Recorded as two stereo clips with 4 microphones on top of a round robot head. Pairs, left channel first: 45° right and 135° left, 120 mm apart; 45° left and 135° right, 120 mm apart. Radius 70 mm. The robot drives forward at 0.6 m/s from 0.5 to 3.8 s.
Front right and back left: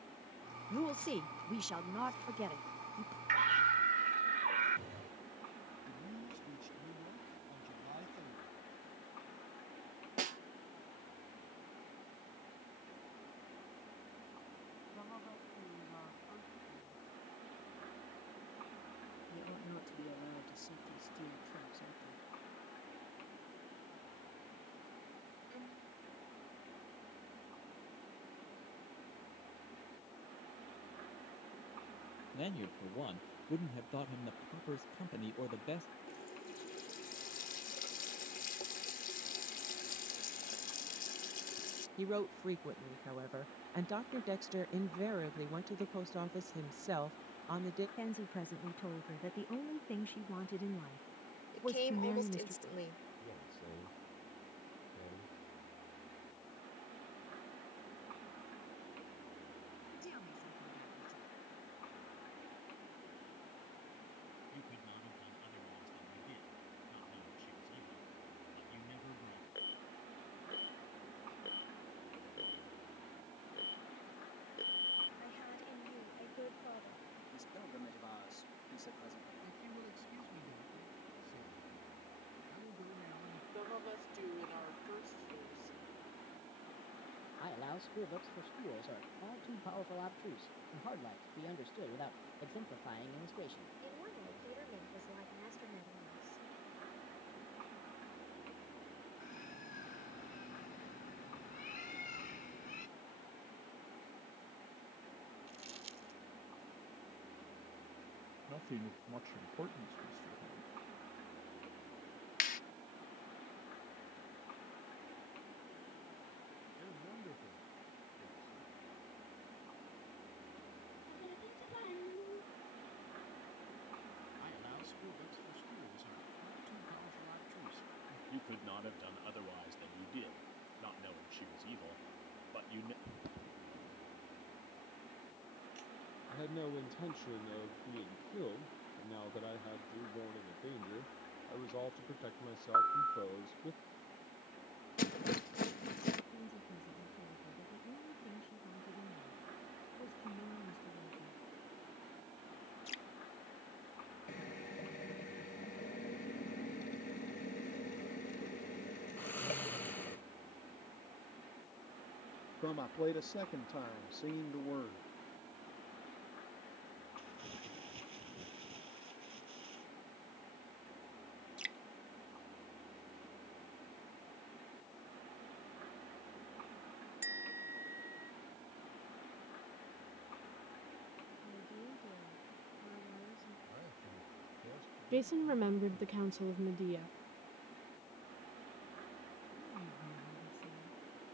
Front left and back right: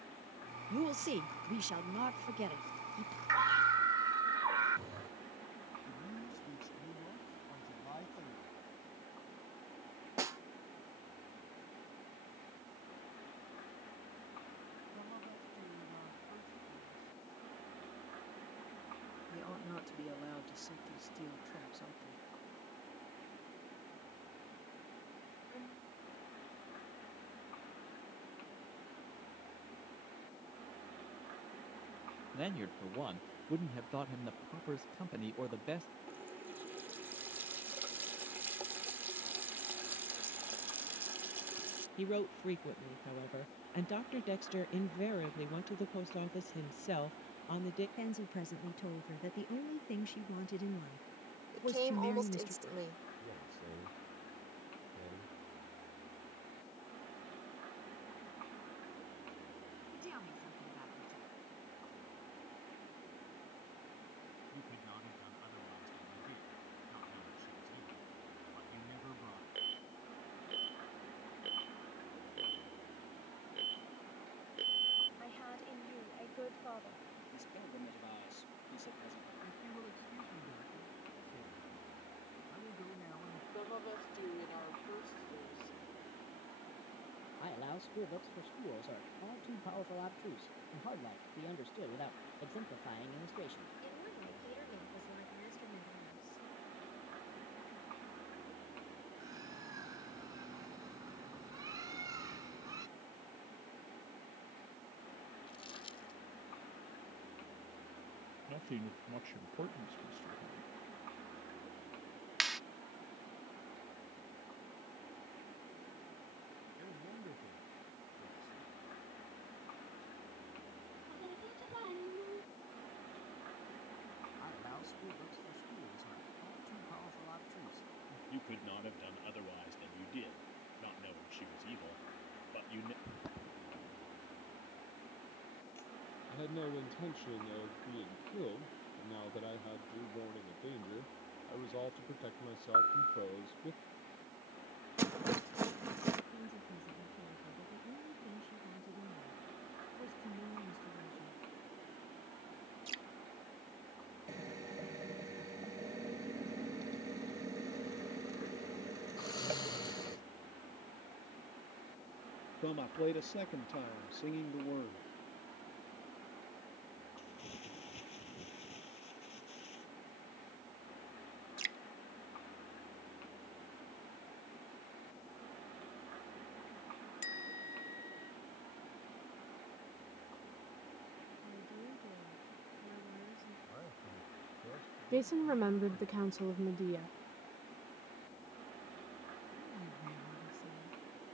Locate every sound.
0.7 s a woman speaking: 115° right; by 3.2 s 155° right
3.3 s a scream: 160° left; by 5.1 s 165° left
5.9 s a man speaking: 110° left
10.2 s a snare drum: 160° left
14.9 s a woman speaking: 125° right
19.3 s a man speaking: 45° right
25.5 s a violin: 120° left
32.3 s a man speaking: 55° right
36.1 s a running tap: 60° right
42.0 s a woman speaking: 70° left
48.0 s a woman speaking: 30° left
51.5 s a woman speaking: 70° right
53.2 s a man speaking: 95° right
59.9 s a woman speaking: 55° right
64.5 s a man speaking: 65° right
69.5 s an alarm: 110° right
75.2 s a woman speaking: 35° right
77.3 s a man speaking: 15° left
79.4 s a man speaking: 125° left
83.5 s a woman speaking: 95° left
87.4 s a man speaking: 5° left
93.8 s a woman speaking: 65° left
99.2 s a bird: 70° right
105.5 s crumpling: 95° left
108.5 s a man speaking: 160° right
112.4 s a clap: 45° right
116.8 s a man speaking: 125° right
121.1 s singing: 85° right
124.4 s a man speaking: 110° left
128.3 s a man speaking: 80° left
133.0 s footsteps: 140° left; by 135.9 s 115° left
136.3 s a man speaking: 5° left
142.7 s a piano: 55° left
145.0 s a rattle: 65° right
146.3 s a woman speaking: 90° right
152.9 s dripping: 85° right
154.3 s a drill: 70° right
159.2 s snoring: 20° left
162.6 s a man speaking: 15° left
167.2 s crumpling: 90° left
171.6 s dripping: 145° right
177.2 s a bell: 65° left
181.4 s a woman speaking: 110° right
183.7 s a man speaking: 120° left
185.1 s a woman speaking: 160° left
189.6 s a woman speaking: 120° right